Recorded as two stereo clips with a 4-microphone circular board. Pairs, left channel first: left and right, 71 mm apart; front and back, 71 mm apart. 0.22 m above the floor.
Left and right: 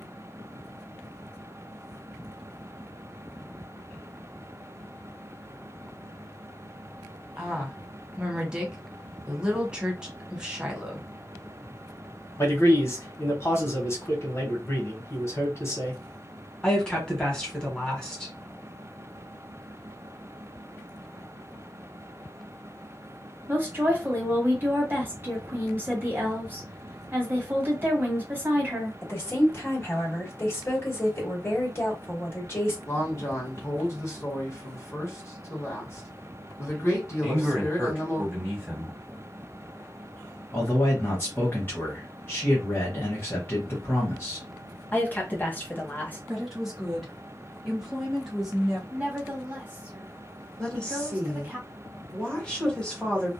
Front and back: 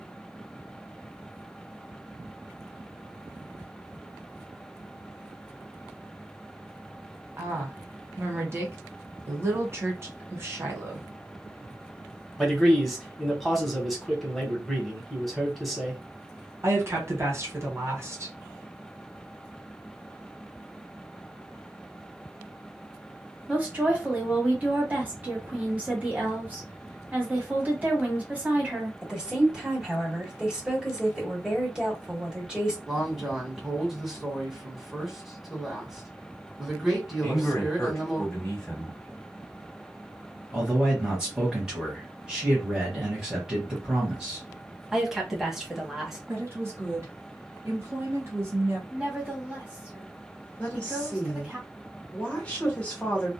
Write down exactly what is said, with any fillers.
Ah, murmured Dick, the little church of Shiloh. By degrees, in the pauses of his quick and labored breathing, he was heard to say, I have kept the best for the last. Most joyfully will we do our best, dear Queen, said the elves, as they folded their wings beside her. At the same time, however, they spoke as if it were very doubtful whether Jason... Long John told the story from first to last, with a great deal Anger of spirit and hurt and the were beneath him. Although I had not spoken to her, she had read and accepted the promise. I have kept the best for the last. But it was good. Employment was never... Nevertheless, sir. Let us see. Why should his father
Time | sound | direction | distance
7.4 | a woman speaking | 160° right | 1.1 m
12.4 | a man speaking | 90° left | 1.2 m
16.6 | a woman speaking | 165° left | 1.3 m
23.5 | a woman speaking | 130° right | 1.4 m
29.0 | a woman speaking | 110° left | 1.8 m
32.9 | a man speaking | 95° left | 1.5 m
37.2 | a man speaking | 70° right | 1.5 m
40.5 | a man speaking | 110° left | 1.2 m
44.9 | a woman speaking | 100° left | 1.0 m
46.3 | a woman speaking | 175° right | 1.7 m
48.9 | a woman speaking | 130° right | 1.3 m
50.6 | a woman speaking | 30° left | 1.4 m